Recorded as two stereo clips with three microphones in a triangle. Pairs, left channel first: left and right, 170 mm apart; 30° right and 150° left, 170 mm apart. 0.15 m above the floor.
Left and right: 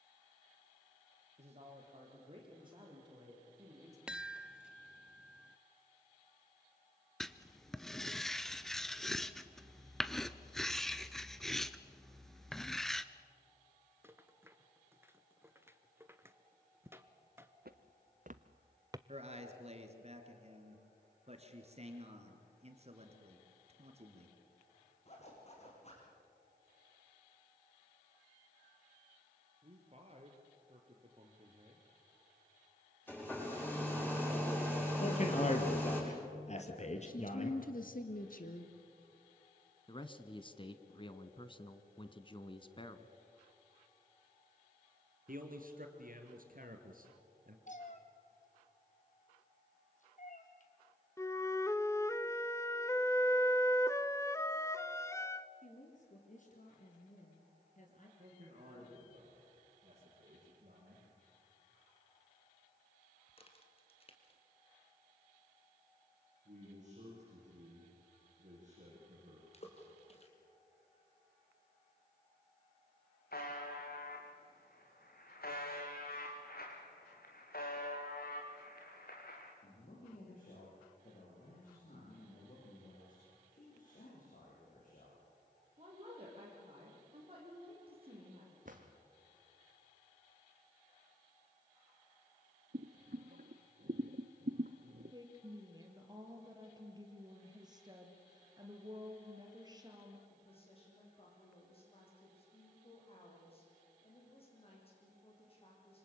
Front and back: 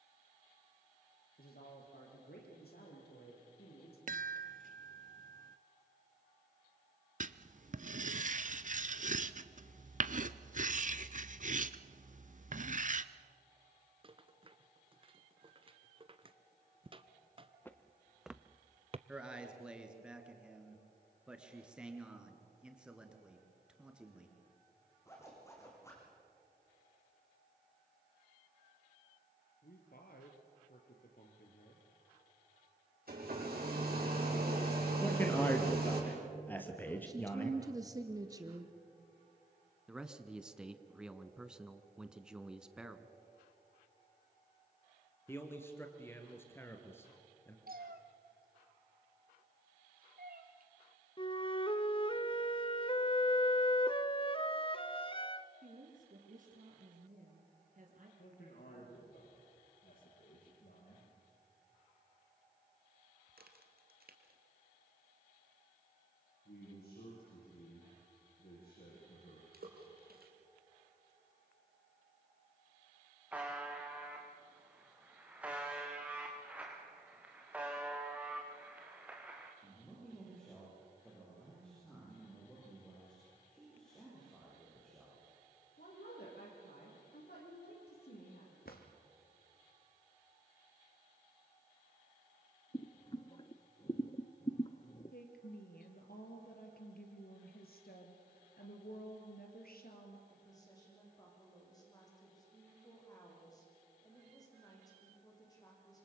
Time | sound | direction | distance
1.4 | a woman speaking | 45° right | 5 m
4.1 | a chime | 175° right | 0.6 m
7.2 | writing | 175° left | 0.8 m
14.0 | a rattle | 160° right | 1.1 m
17.6 | footsteps | 110° right | 1.1 m
19.1 | a man speaking | 125° right | 3 m
25.1 | a zipper | 40° left | 5.5 m
29.6 | a man speaking | 40° right | 3.5 m
33.1 | a hair dryer | 170° left | 7.5 m
35.0 | a man speaking | 45° left | 3 m
37.1 | a woman speaking | 85° left | 1.9 m
39.9 | a man speaking | 70° left | 1.2 m
45.3 | a man speaking | 105° right | 3 m
47.7 | a cat meowing | 125° left | 1.6 m
51.2 | a flute | 20° left | 0.8 m
55.6 | a woman speaking | 120° left | 3.5 m
58.2 | a man speaking | 45° right | 9.5 m
63.3 | a crack | 140° left | 2.5 m
66.5 | a man speaking | 50° right | 8 m
69.5 | a splash | 135° left | 3.5 m
73.3 | a buzzer | 70° left | 4 m
79.6 | a man speaking | 55° left | 7.5 m
85.8 | a woman speaking | 35° right | 8 m
88.7 | a drawer | 55° right | 2.5 m
92.7 | boiling | 85° right | 0.7 m
95.1 | a woman speaking | 25° right | 4 m
100.3 | a woman speaking | 35° left | 8 m